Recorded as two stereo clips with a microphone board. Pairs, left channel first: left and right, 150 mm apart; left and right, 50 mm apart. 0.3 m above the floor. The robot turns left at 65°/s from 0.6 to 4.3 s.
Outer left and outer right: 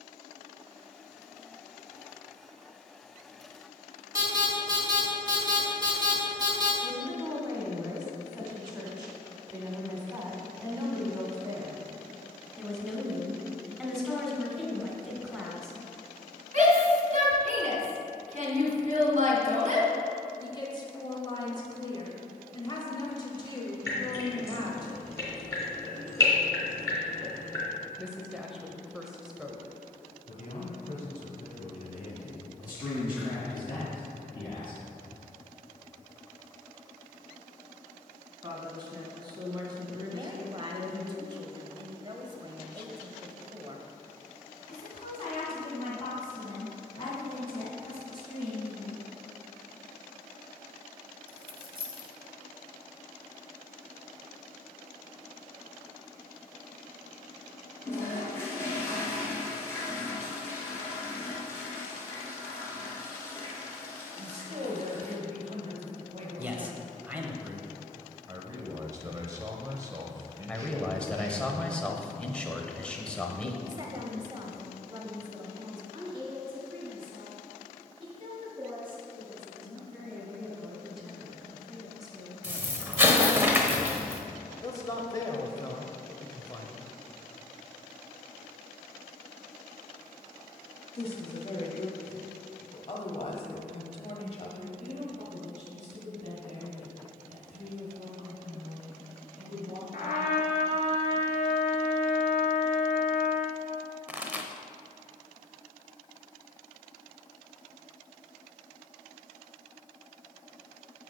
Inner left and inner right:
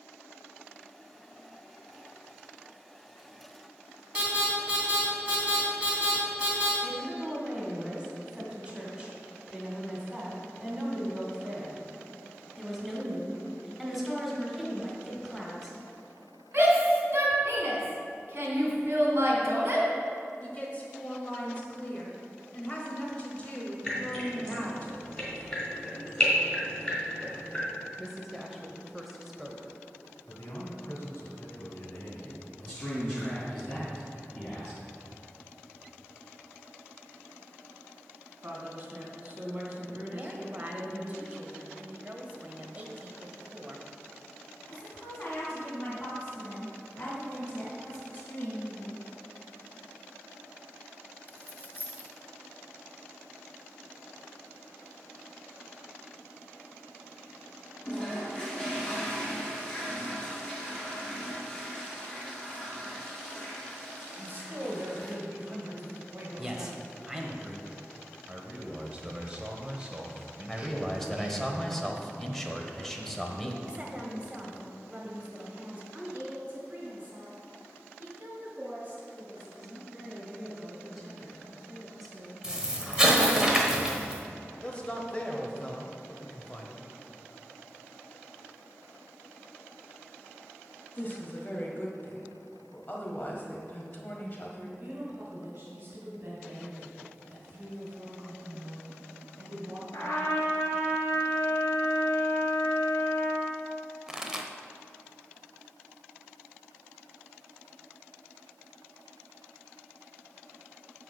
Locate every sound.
4.2 s an alarm: 20° right (ahead or behind), 3.5 m; by 6.7 s 30° right (ahead or behind), 3.5 m
6.8 s a woman speaking: 10° right (ahead or behind), 1.9 m
12.6 s a woman speaking: centre (ahead or behind), 2.5 m
16.5 s a shout: 50° right (ahead or behind), 3 m
20.4 s a woman speaking: 30° left (ahead or behind), 1.7 m
23.9 s dripping: 20° left (ahead or behind), 3.5 m
28.0 s a woman speaking: 5° right (ahead or behind), 0.9 m
30.3 s a man speaking: 55° left (ahead or behind), 1.9 m
32.6 s a man speaking: 30° left (ahead or behind), 3 m
38.4 s a woman speaking: 30° right (ahead or behind), 2 m
40.1 s a woman speaking: 30° right (ahead or behind), 1.3 m
44.7 s a woman speaking: 35° left (ahead or behind), 2 m
51.3 s a dropped coin: 35° right (ahead or behind), 1.3 m
57.8 s a toilet flushing: 20° left (ahead or behind), 2.5 m
64.2 s a man speaking: 50° right (ahead or behind), 1.9 m
66.4 s a man speaking: 10° right (ahead or behind), 1.2 m
68.3 s a man speaking: 25° right (ahead or behind), 0.9 m
70.5 s a man speaking: 10° left (ahead or behind), 1.0 m
73.6 s a woman speaking: 30° right (ahead or behind), 1.4 m
75.9 s a woman speaking: 35° right (ahead or behind), 3 m
79.6 s a woman speaking: 5° right (ahead or behind), 2.5 m
82.4 s an explosion: 15° right (ahead or behind), 1.2 m
84.6 s a man speaking: 25° left (ahead or behind), 1.1 m
91.0 s a woman speaking: 45° left (ahead or behind), 1.5 m
94.8 s a woman speaking: 55° right (ahead or behind), 2 m
99.9 s a trumpet: 65° left (ahead or behind), 1.9 m
104.1 s a pop: 10° right (ahead or behind), 0.7 m